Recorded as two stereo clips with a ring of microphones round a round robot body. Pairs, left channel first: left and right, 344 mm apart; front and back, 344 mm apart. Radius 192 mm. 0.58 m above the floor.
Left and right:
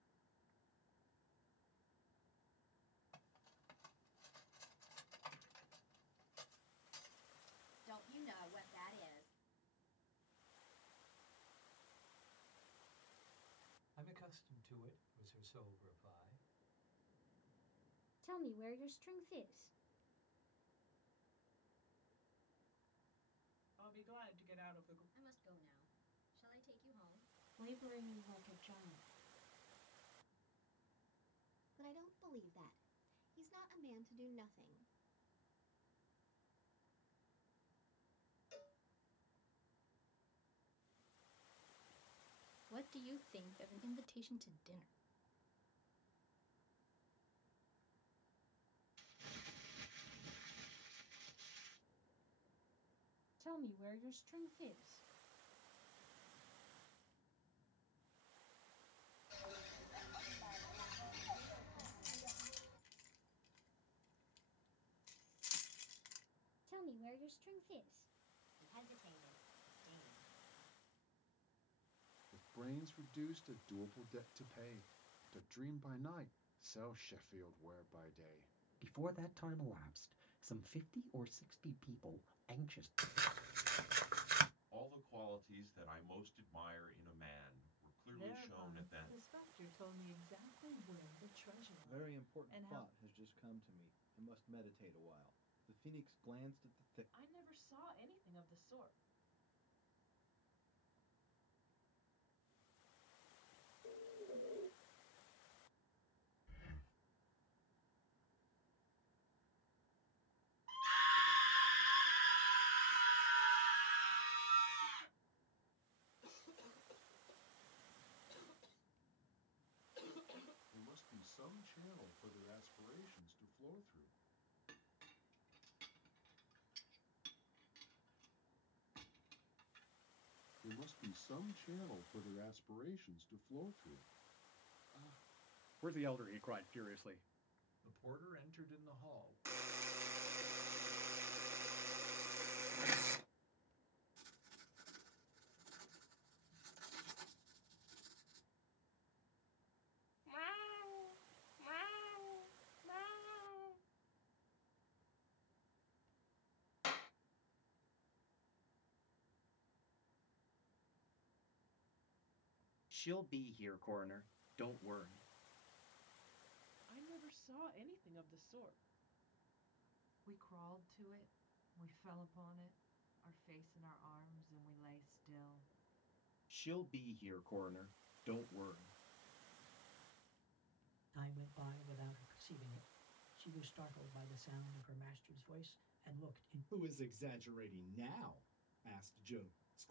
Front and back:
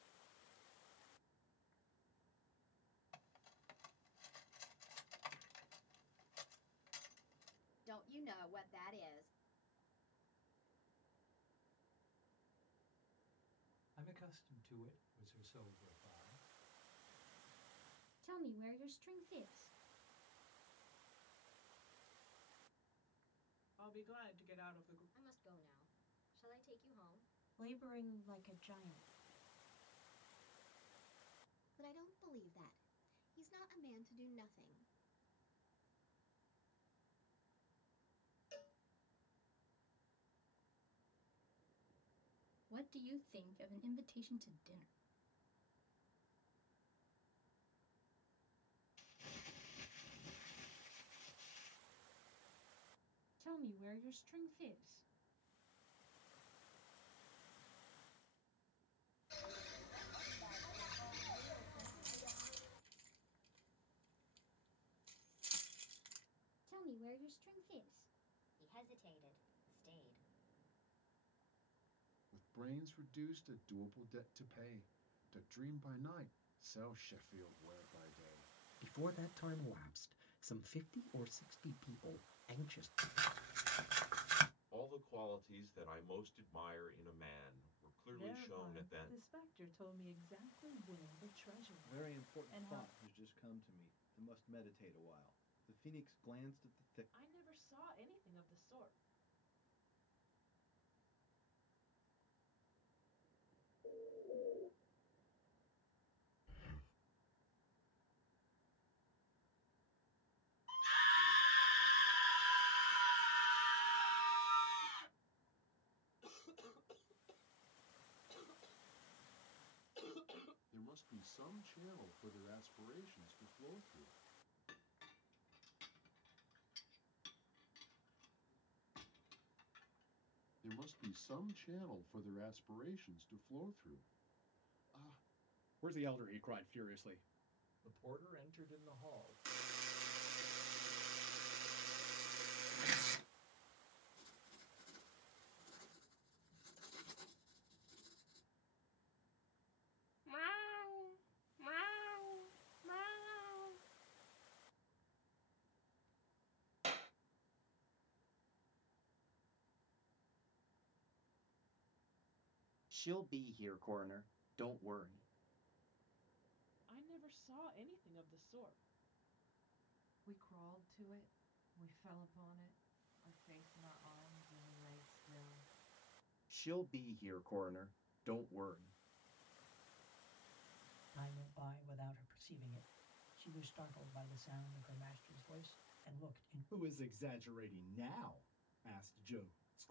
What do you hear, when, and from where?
3.1 s cutlery clinking: 10° left, 0.9 m
7.9 s a woman speaking: 50° left, 0.9 m
14.0 s a man speaking: 90° right, 1.5 m
18.2 s a woman speaking: 165° left, 0.9 m
23.8 s a woman speaking: 35° right, 1.5 m
25.1 s a woman speaking: 35° right, 1.7 m
27.6 s a woman speaking: 40° right, 1.8 m
31.8 s a woman speaking: 40° right, 0.7 m
38.5 s a cowbell: 65° left, 1.1 m
42.7 s a woman speaking: straight behind, 1.0 m
49.0 s crumpling: 55° right, 0.6 m
53.4 s a woman speaking: 170° right, 0.9 m
59.3 s a bird: 60° left, 0.6 m
61.8 s keys jangling: 105° left, 0.7 m
66.7 s a woman speaking: 130° right, 0.9 m
68.6 s a woman speaking: 85° right, 1.5 m
72.3 s a man speaking: 175° right, 0.7 m
78.8 s a man speaking: 5° right, 0.8 m
83.0 s scissors: 155° right, 0.7 m
84.7 s a man speaking: 35° right, 1.7 m
88.1 s a woman speaking: 90° right, 1.2 m
91.8 s a man speaking: 35° right, 0.6 m
97.1 s a woman speaking: 105° right, 1.5 m
103.8 s a bird: 65° left, 0.6 m
106.5 s breathing: 40° left, 1.0 m
110.7 s a scream: 50° right, 1.2 m
116.2 s a cough: 55° left, 1.0 m
120.7 s a man speaking: 40° left, 1.0 m
124.7 s a clink: 40° right, 0.8 m
130.6 s a man speaking: 85° left, 1.3 m
135.8 s a man speaking: 170° right, 0.6 m
137.8 s a man speaking: 105° right, 1.7 m
139.4 s a buzzer: 170° right, 0.5 m
144.2 s writing: 80° right, 0.9 m
150.3 s a cat meowing: 55° left, 0.6 m
156.8 s a clap: 110° left, 0.8 m
162.9 s a man speaking: 110° left, 0.7 m
166.9 s a woman speaking: 125° right, 0.7 m
170.3 s a woman speaking: 100° right, 1.6 m
176.5 s a man speaking: 65° left, 0.6 m
181.1 s a man speaking: 55° right, 1.7 m
186.7 s a man speaking: 105° right, 1.2 m